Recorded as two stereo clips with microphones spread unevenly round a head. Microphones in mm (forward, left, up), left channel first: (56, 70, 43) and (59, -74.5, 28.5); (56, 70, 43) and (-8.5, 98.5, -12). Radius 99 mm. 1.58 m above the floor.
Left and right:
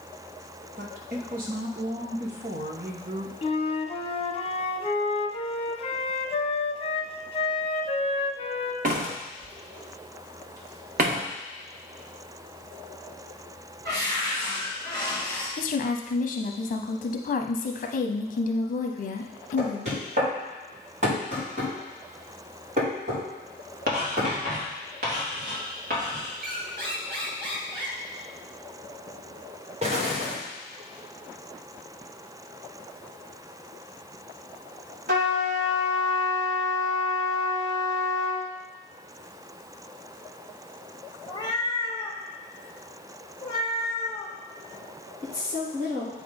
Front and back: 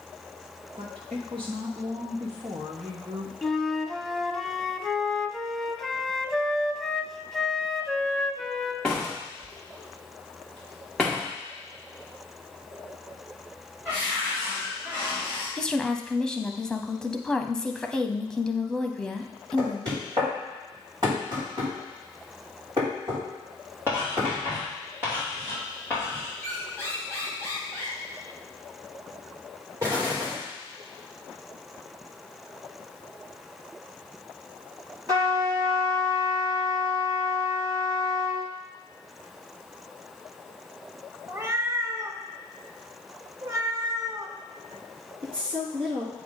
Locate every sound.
0.8 s a woman speaking: 140° right, 0.9 m
3.4 s a flute: 45° left, 0.7 m
8.8 s a door slam: 70° right, 1.3 m
13.8 s a cupboard door: 120° right, 3.5 m
15.6 s a woman speaking: 60° left, 0.7 m
19.6 s knocking: 145° right, 4 m
23.9 s writing: 125° right, 3 m
26.4 s a squeak: 95° right, 2.5 m
29.8 s an explosion: 145° right, 1.4 m
35.1 s a trumpet: 110° right, 1.9 m
41.3 s a cat meowing: 65° left, 1.0 m
45.2 s a woman speaking: 155° right, 2 m